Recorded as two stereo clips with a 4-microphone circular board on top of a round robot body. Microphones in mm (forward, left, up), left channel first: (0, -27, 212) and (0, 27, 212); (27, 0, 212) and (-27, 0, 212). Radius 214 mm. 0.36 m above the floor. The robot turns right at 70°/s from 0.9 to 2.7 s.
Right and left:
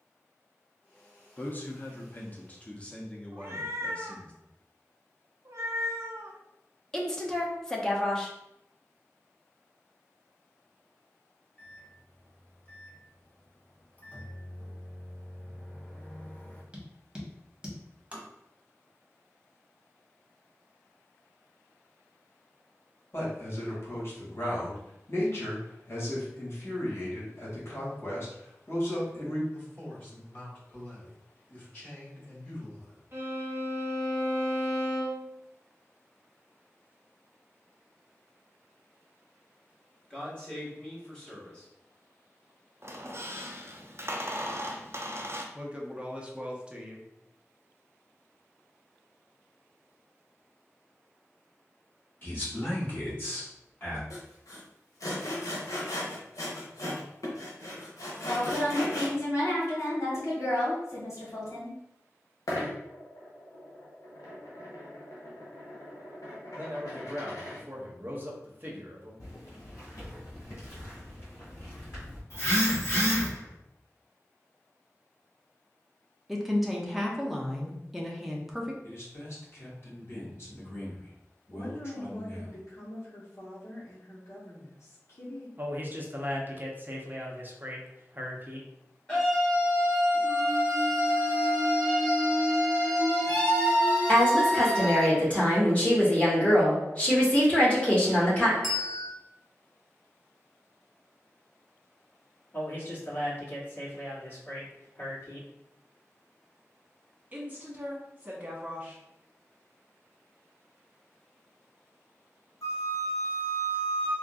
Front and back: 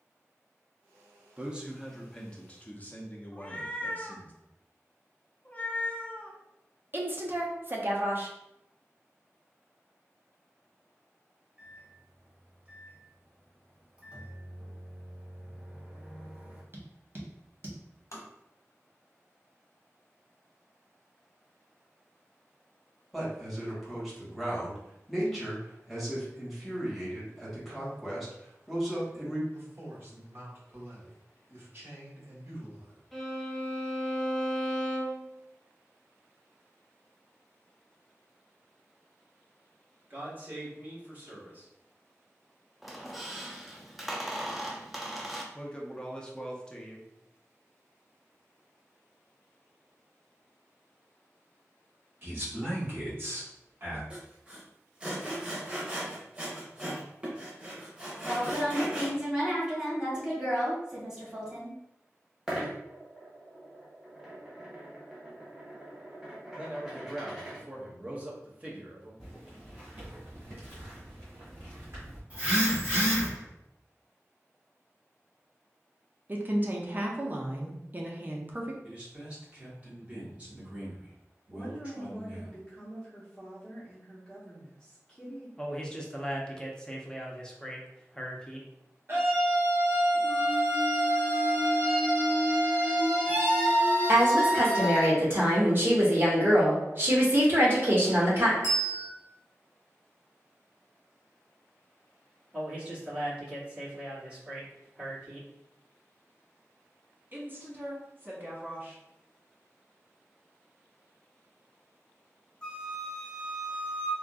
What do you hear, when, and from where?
1.4 s a man speaking: 130° right, 1.0 m; by 4.3 s 35° right, 1.0 m
3.3 s a cat meowing: 65° left, 0.6 m
6.9 s a woman speaking: 165° right, 0.9 m
11.6 s a microwave: 125° right, 1.1 m
16.7 s tapping: 160° left, 1.3 m
18.1 s tapping: 20° left, 1.0 m
23.1 s a man speaking: 90° right, 1.7 m
29.5 s a man speaking: 145° right, 2.0 m
33.1 s a violin: 80° left, 1.6 m
40.1 s a man speaking: 150° right, 1.7 m
42.8 s a squeak: 95° left, 0.7 m
45.5 s a man speaking: 50° left, 0.9 m
52.2 s a man speaking: 135° right, 1.9 m
54.1 s sawing: 105° right, 0.7 m
58.2 s a woman speaking: 105° right, 1.9 m
62.5 s a dropped coin: 100° right, 0.6 m
66.6 s a man speaking: 125° left, 1.1 m
69.2 s footsteps: 95° right, 1.0 m; by 72.2 s 140° right, 2 m
72.3 s a phone buzzing: 125° right, 1.7 m
76.3 s a woman speaking: 175° left, 0.9 m
78.8 s a man speaking: 120° right, 1.8 m
81.5 s a woman speaking: 90° right, 1.2 m
85.6 s a man speaking: 65° left, 0.9 m
89.1 s a scream: 150° right, 1.9 m
94.1 s a woman speaking: 150° right, 1.8 m
98.6 s a bell: 10° right, 1.6 m
102.5 s a man speaking: 125° right, 2.0 m
107.3 s a woman speaking: 145° left, 1.3 m
112.6 s a flute: 75° right, 0.8 m